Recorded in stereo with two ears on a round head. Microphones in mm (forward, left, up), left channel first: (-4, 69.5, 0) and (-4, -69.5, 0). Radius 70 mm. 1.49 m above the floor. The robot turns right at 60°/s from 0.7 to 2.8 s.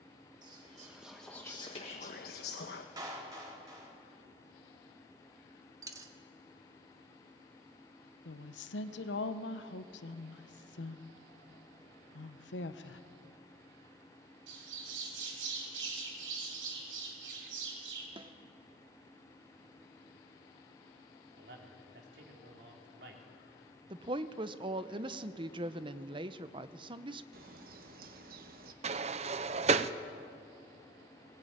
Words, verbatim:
So I centered all my hopes on my son, on Fairfax. The point was all innocently driven in later by the Sunday school.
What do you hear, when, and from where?
0.4 s whispering: 25° right, 1.2 m; by 2.9 s 100° left, 1.2 m
3.0 s a clap: 25° right (ahead or behind), 3.5 m
5.8 s a dropped coin: 20° right (ahead or behind), 1.4 m
8.2 s a woman speaking: 80° left, 1.1 m
14.5 s a bird: 85° right, 5.5 m
18.2 s a snare drum: 35° right (ahead or behind), 1.1 m
21.4 s a man speaking: 75° right (ahead or behind), 4 m
23.9 s a woman speaking: 30° right (ahead or behind), 0.8 m
27.3 s a bird: 60° right (ahead or behind), 1.1 m
28.8 s a sliding door: 45° right (ahead or behind), 0.8 m